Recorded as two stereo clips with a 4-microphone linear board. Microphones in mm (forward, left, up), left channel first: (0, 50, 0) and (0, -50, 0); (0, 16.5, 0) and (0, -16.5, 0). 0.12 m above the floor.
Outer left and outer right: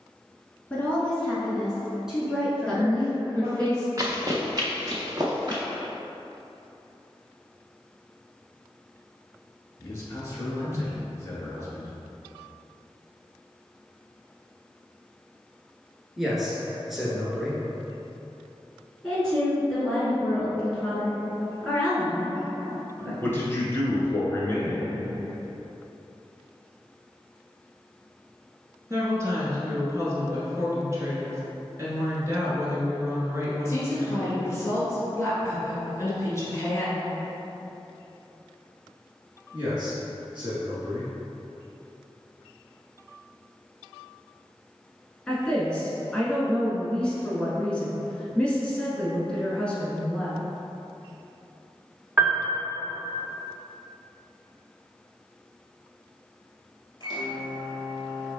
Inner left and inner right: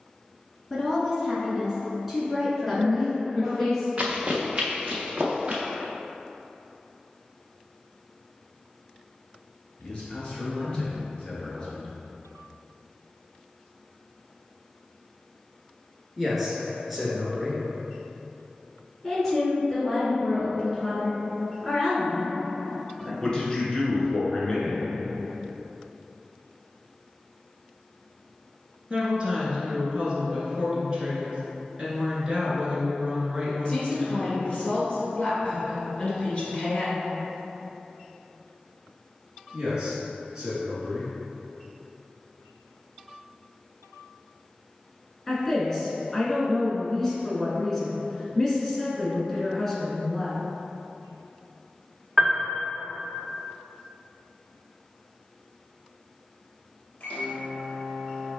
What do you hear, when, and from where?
0.7 s a woman speaking: 15° left (ahead or behind), 1.2 m; by 3.7 s 20° right (ahead or behind), 1.6 m
2.7 s a woman speaking: 10° left (ahead or behind), 1.2 m
4.0 s running footsteps: 35° right (ahead or behind), 0.8 m; by 5.6 s 45° right (ahead or behind), 2 m
9.8 s a man speaking: 30° left (ahead or behind), 1.8 m
16.2 s a man speaking: centre (ahead or behind), 1.3 m
19.0 s a woman speaking: 10° left (ahead or behind), 1.3 m
23.2 s a man speaking: 25° left (ahead or behind), 1.1 m
28.9 s a woman speaking: 30° right (ahead or behind), 1.4 m
33.6 s a woman speaking: 30° left (ahead or behind), 1.7 m
39.5 s a man speaking: 15° right (ahead or behind), 1.3 m
45.3 s a woman speaking: 10° left (ahead or behind), 1.1 m
52.2 s a piano: 20° right (ahead or behind), 1.4 m
57.0 s a microwave: 45° left (ahead or behind), 1.7 m